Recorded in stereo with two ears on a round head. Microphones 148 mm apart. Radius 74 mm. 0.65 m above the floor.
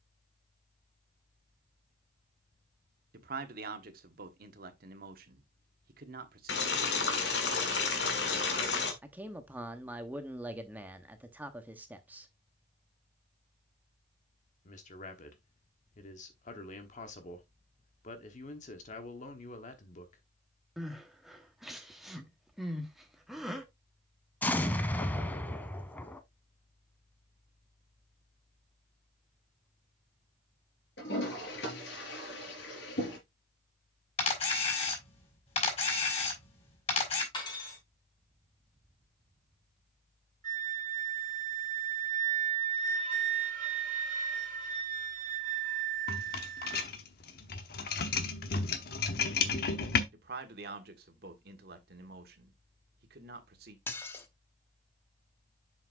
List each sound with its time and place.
3.1 s a man speaking: 60° right (ahead or behind), 1.2 m
6.5 s boiling: 70° left (ahead or behind), 1.7 m
9.0 s a man speaking: 10° right (ahead or behind), 0.9 m
14.7 s a man speaking: 45° left (ahead or behind), 1.1 m
20.8 s crying: centre (ahead or behind), 1.1 m
24.4 s an explosion: 10° left (ahead or behind), 0.7 m
31.0 s a toilet flushing: 75° left (ahead or behind), 4.5 m
34.2 s a camera shutter: 40° left (ahead or behind), 4.5 m
37.3 s cutlery clinking: 25° left (ahead or behind), 3.5 m
40.4 s a flute: 50° right (ahead or behind), 1.6 m
46.1 s a rattle: 60° left (ahead or behind), 1.0 m
50.1 s a man speaking: 65° right (ahead or behind), 1.5 m
53.9 s dishes clattering: 15° left (ahead or behind), 0.8 m